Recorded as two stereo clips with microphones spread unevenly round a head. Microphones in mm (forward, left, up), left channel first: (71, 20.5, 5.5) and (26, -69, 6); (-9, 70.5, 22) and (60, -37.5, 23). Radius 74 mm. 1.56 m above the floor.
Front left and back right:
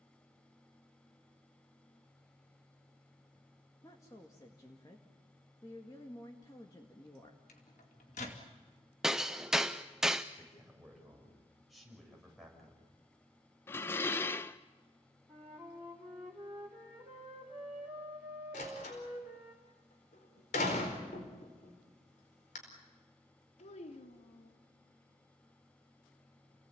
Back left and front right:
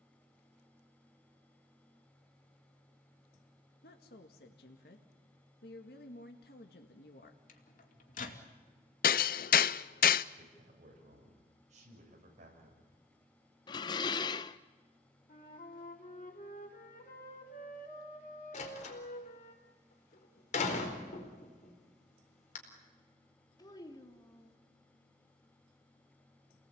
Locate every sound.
3.8 s a woman speaking: 135° left, 2 m
7.5 s a microwave: 100° left, 2.5 m
9.0 s hammering: 155° left, 0.5 m
10.3 s a man speaking: 25° right, 6.5 m
13.7 s dishes clattering: 110° left, 0.6 m
15.3 s a flute: 165° left, 3.5 m
18.5 s a door slam: 90° left, 4.5 m
23.6 s a child speaking: 60° left, 2.5 m